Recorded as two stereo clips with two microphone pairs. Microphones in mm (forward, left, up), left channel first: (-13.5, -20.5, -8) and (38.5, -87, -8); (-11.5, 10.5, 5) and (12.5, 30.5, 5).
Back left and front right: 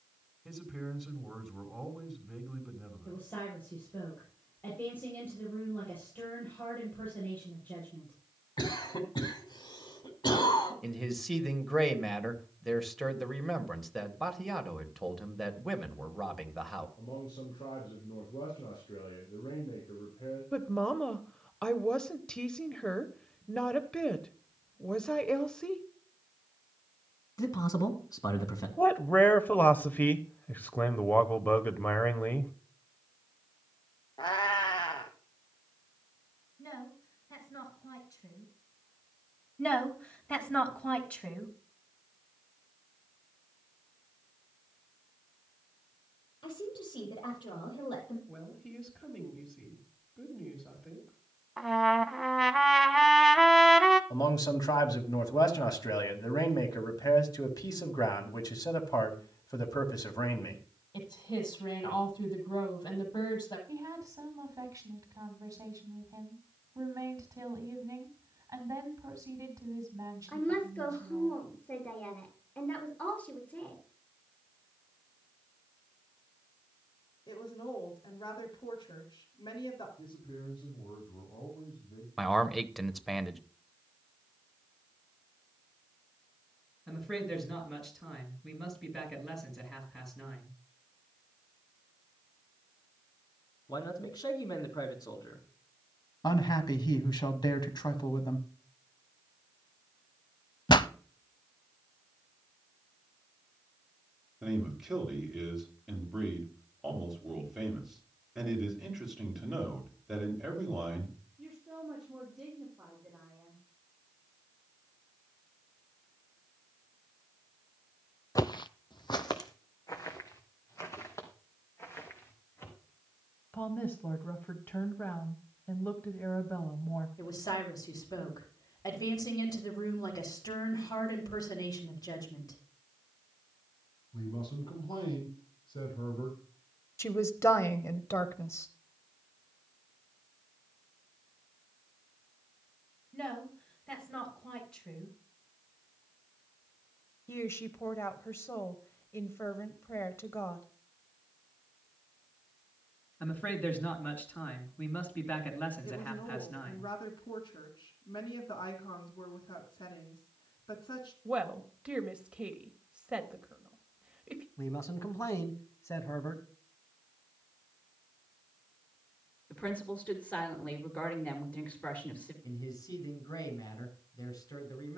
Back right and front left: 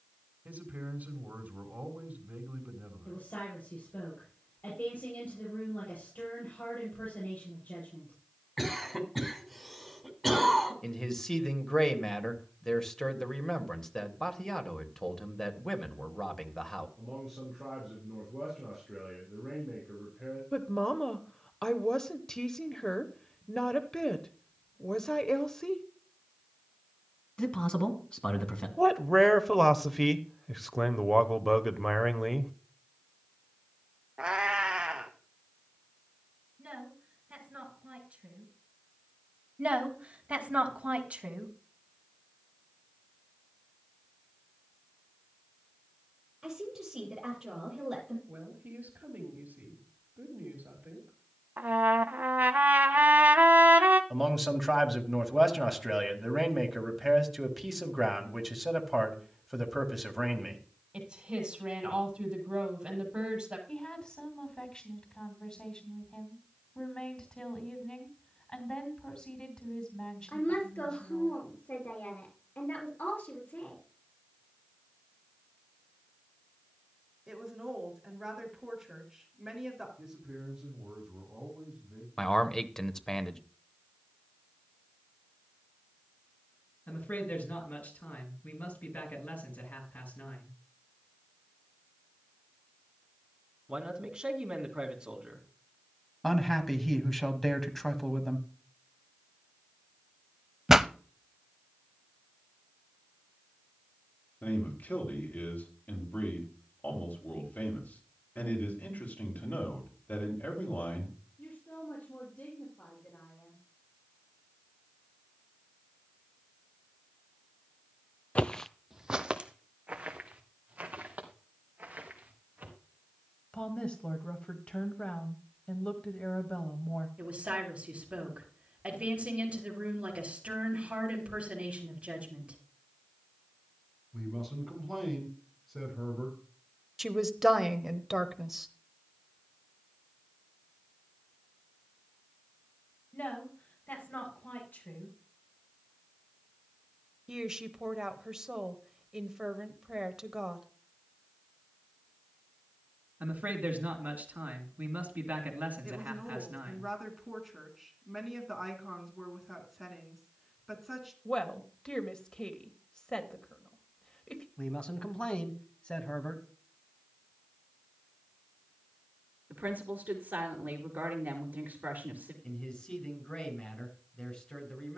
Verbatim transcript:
His appearance and words were always vaguely benevolent. It was Cyrus who spoke, advancing into the room like a stern, hard impersonation of judgment. In his seething gray matter, there stirred the remembrance that Battiato had told him that women were robbing the house. Among some tribes of northwestern Australia, the rainmaker repaired... But Mama, I wasn't teasing her, not a bit. Was I, Elsie? Is it possible? Sputtered the professor. What rare philosophy! Exclaimed the Wogglebug admiringly. Ah! No, that's not quite true. No, that's not quite true. I seem to see that after all he'll let them... Well, he is coming, you see. Good news, I think. Among some tribes of northwestern Australia, the rainmaker repairs to a piece of ground which is set apart for the purpose of rainmaking. Its hiss ran all through the grove, and the birds that we had some affectionate conversation with him remained till evening, and then proceeded to his mansion. I must go home, said Diana, and that was all she would say. It was an old and rather poor church. Many of the... His appearance and words were always vague. My arm ached in its bandage. I'm afraid there's not much time. We must be back at lessons at half past nine. Why not make Shaggy Man the private soldier? Unhappy he who shall dare to trifle with them. The name of Kilby is, in breed, almost world famous, and it is interesting to note that in every line... You're so much more dignified than I am. Upon this, Lord Rufford turned round and looked at Arabella more. It was Cyrus who spoke, advancing into the room like a stern, hard impersonation of judgment. We mustn't complain, said Herbert. She was dying in darkness. No, that's not quite true. Here she poured out her soul in fervent prayer to God. I'm afraid there's not much time. We must be back at lessons at half past nine. It was an old and rather poor church. Many of the icons were without settings, but such... Well, dear Miss Katie, said the Colonel. If... We mustn't complain, said Herbert. The principal stood silently, regarding them with an expression of... In his seething gray matter, there stirred the remembrance.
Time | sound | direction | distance
0.5 | a man speaking | 40° left | 3 m
3.0 | a woman speaking | 165° right | 7 m
8.6 | a cough | 135° left | 3 m
10.8 | a man speaking | 140° right | 1.4 m
17.0 | a man speaking | 135° left | 4.5 m
20.5 | a woman speaking | 160° right | 0.9 m
27.4 | a man speaking | 165° left | 2 m
28.8 | a man speaking | 145° left | 0.9 m
34.2 | a cat meowing | 100° left | 1.6 m
36.6 | a woman speaking | 85° left | 5.5 m
39.6 | a woman speaking | 55° left | 2 m
46.4 | a woman speaking | 115° left | 7 m
48.3 | a woman speaking | 50° left | 5 m
51.6 | a trumpet | 30° left | 0.7 m
54.1 | a man speaking | 130° left | 2 m
60.9 | a woman speaking | 100° left | 7.5 m
63.7 | a woman speaking | 95° right | 2.5 m
70.3 | a woman speaking | 160° right | 5 m
77.3 | a woman speaking | 120° left | 5 m
80.0 | a man speaking | 105° left | 7.5 m
82.2 | a man speaking | 135° right | 0.9 m
86.9 | a man speaking | 145° right | 6 m
93.7 | a man speaking | 100° left | 2.5 m
96.2 | a man speaking | 140° left | 1.7 m
100.7 | a pop | 115° left | 0.5 m
104.4 | a man speaking | 135° right | 6 m
111.4 | a woman speaking | 140° right | 5.5 m
118.3 | footsteps | 175° left | 0.6 m
123.5 | a woman speaking | 170° right | 1.5 m
127.2 | a woman speaking | 90° left | 6 m
134.1 | a man speaking | 135° left | 6 m
137.0 | a woman speaking | 120° left | 1.0 m
143.1 | a woman speaking | 150° right | 6.5 m
147.3 | a woman speaking | 100° left | 1.3 m
153.2 | a man speaking | 60° left | 3 m
155.8 | a woman speaking | 130° left | 3 m
161.2 | a woman speaking | 115° right | 1.5 m
164.6 | a man speaking | 175° left | 1.7 m
169.5 | a woman speaking | 55° left | 4 m
172.4 | a man speaking | 165° left | 5 m